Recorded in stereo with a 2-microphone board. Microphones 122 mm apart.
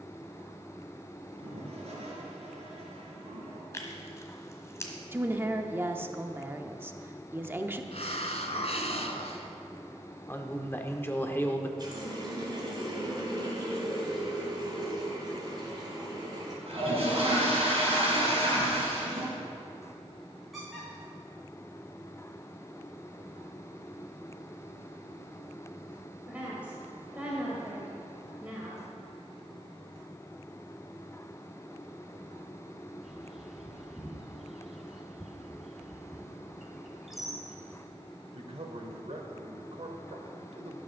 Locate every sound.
1.2 s a toilet flushing: 65° right (ahead or behind), 3.5 m
3.7 s tearing paper: 25° left (ahead or behind), 1.4 m
5.1 s a woman speaking: 20° right (ahead or behind), 0.7 m
7.9 s a hiss: 65° left (ahead or behind), 1.1 m
10.3 s a man speaking: 20° left (ahead or behind), 0.9 m
11.8 s a running tap: 35° right (ahead or behind), 2.5 m
16.7 s a toilet flushing: 55° right (ahead or behind), 5 m
20.5 s a squeak: centre (ahead or behind), 4 m
26.3 s a woman speaking: 10° right (ahead or behind), 2 m
33.0 s a bird: centre (ahead or behind), 1.2 m
38.3 s a man speaking: 60° right (ahead or behind), 1.8 m